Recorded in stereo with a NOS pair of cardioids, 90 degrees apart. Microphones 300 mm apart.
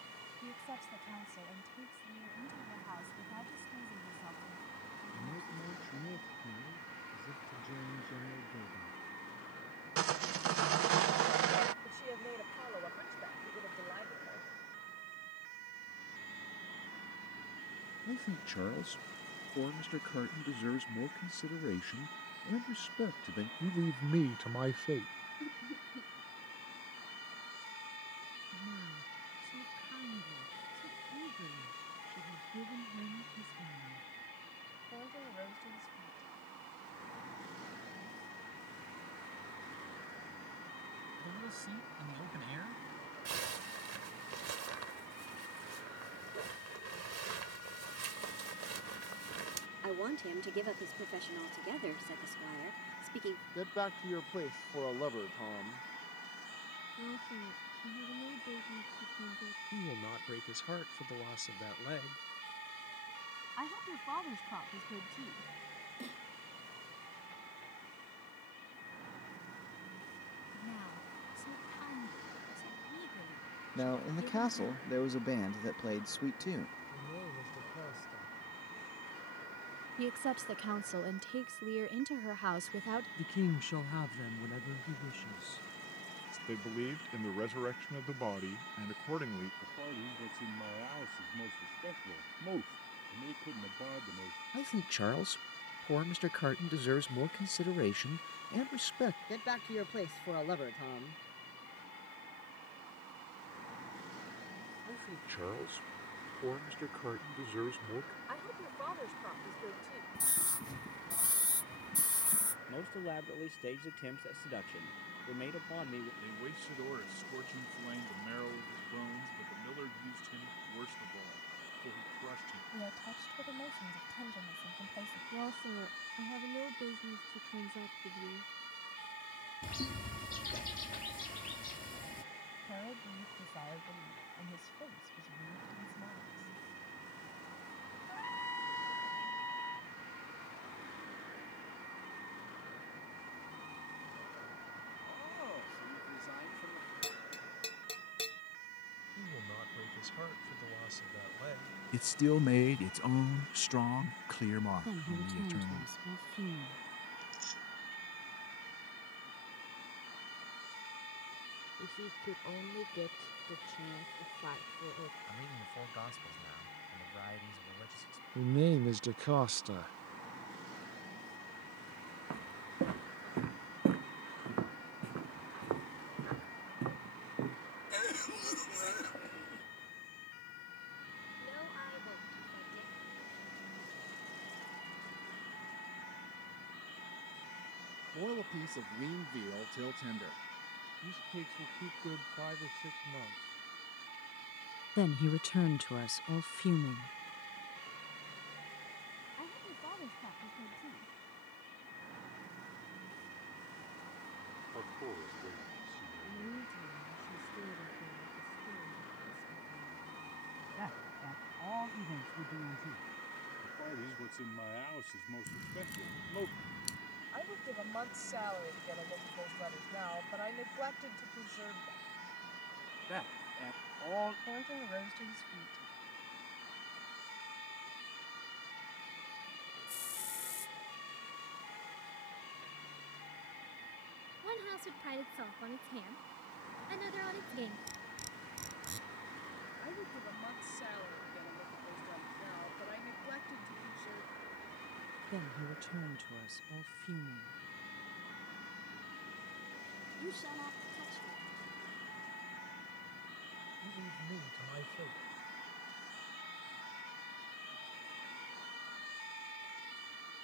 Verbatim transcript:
He accepts the counsel and takes Liu into the house without disclosing himself to her. Ночь ночью затяжение года. If she had made Apollo a hunchback, he would have delighted her. I think, Charles, poor Mister Carton deserves more consideration and respect than you leave me to my fate. Now, so kindly, so eagerly, she had given him his hand. Thornton rose to his feet. The little seat in the open air? I want him to give up his profession altogether, said the squire, speaking... Get back to your place for a lover, Tom. No, sir. I have no business to think it. He will not break his heart for the loss of that leg. I hope your father's crop is good, too. Now, so kindly, so eagerly... Now, in the castle, there was a band that played sweet tune. The name is the Costa. He accepts the counsel and takes Lear into her house without... The king shall have them whenever he wishes. They believed in the resurrection of the body, and accordingly... The party that's in my house is most respectful. Most. And they couldn't have barred the most. I think, Charles, poor Mister Carton deserves more consideration and respect. Get back to your place for a lover, Tom. I think, Charles, poor Mister Carton deserves more... I hope your father's crop is good, too. Most elaborately staged attempts at seduction were made upon me. They wasted o'er a scorching flame the marrow of his bones, but the miller used him worst of all, for he crushed him. We are touched with emotions of tenderness and complacency. Well, sir, I have no business to transact with you. Harold breathed a sigh of relief, and his face was wreathed in smiles. His heart for the loss of that leg. It still made its own strong, clear mark on the eternal. If he could only get the chance to fight for it. I'm reading the four Gospels now, and the varieties of religious experience. Her name is DaCosta. Boil a piece of lean veal till tender. These cakes will keep good five or six months. Then he returned to us, all fuming. I hope your father's crop is good, too. Of course, they in the meantime, she stared at him with a stare of dismay. That, and all events were doing too. The party's what's in my house is most respectful. Most... I would give a month's salary to get a look at those letters now, but I neglected to preserve them. That, and all... Thornton rose to his feet. One house would pride itself on its ham, another on its game. I would give a month's salary to get a look at those letters now, but I neglected to preserve them. Then he returned to us, all fuming. You shall not touch me. You leave me to my fate.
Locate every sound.
0.4 s a woman speaking: 10° right; by 5.9 s 5° right
5.1 s a man speaking: 25° left
10.0 s sawing: 50° right
11.8 s a woman speaking: 10° right
18.1 s a man speaking: 45° left
23.6 s a man speaking: 5° right
25.4 s laughter: 20° left
28.5 s a woman speaking: 50° right
34.9 s a woman speaking: 10° left
41.2 s a man speaking: 45° right
43.2 s a zipper: 60° right
49.8 s a woman speaking: 50° right
53.5 s a man speaking: 10° left
57.0 s a woman speaking: 40° left
59.7 s a man speaking: 45° left
63.6 s a woman speaking: straight ahead
66.0 s a snare drum: 20° right
70.5 s a woman speaking: 65° left
73.8 s a man speaking: 10° left
76.9 s a man speaking: 25° left
80.0 s a woman speaking: 50° right
83.2 s a woman speaking: 60° left
86.5 s a man speaking: straight ahead
89.6 s a man speaking: 25° right
94.5 s a man speaking: 55° left
99.3 s a man speaking: 35° left
104.8 s a man speaking: 5° right
108.3 s a woman speaking: straight ahead
110.2 s a scream: 15° left
112.7 s a man speaking: 30° left
116.2 s a man speaking: 55° right
122.7 s a woman speaking: 10° left
125.3 s a woman speaking: 65° right
129.6 s a bird: 30° left
132.7 s a woman speaking: 15° left
138.1 s a trumpet: 10° left
145.0 s a man speaking: 70° left
147.0 s a bell: 20° left
149.2 s a man speaking: 50° right
151.9 s a man speaking: 55° left
154.8 s a woman speaking: 20° right
157.2 s tearing paper: 45° right
161.8 s a woman speaking: 55° left
165.3 s a man speaking: 60° left
168.3 s a man speaking: 65° right
172.3 s footsteps: 65° right
177.9 s a cough: 30° left
181.4 s a woman speaking: 55° left
188.1 s a man speaking: 40° right
191.0 s a man speaking: 35° right
195.0 s a woman speaking: 55° left
199.4 s a woman speaking: 20° left
204.7 s a man speaking: 20° right
206.2 s a woman speaking: 10° left
210.8 s a man speaking: 5° right
213.6 s a man speaking: 25° left
215.5 s dripping: 50° left
217.3 s a woman speaking: 10° right
223.1 s a man speaking: straight ahead
224.5 s a woman speaking: straight ahead
229.9 s a hiss: 60° left
234.4 s a woman speaking: 35° right
237.9 s cutlery clinking: 40° right
239.8 s a woman speaking: 35° left
245.3 s a woman speaking: 55° right
250.2 s a woman speaking: 15° right
253.8 s a man speaking: 55° right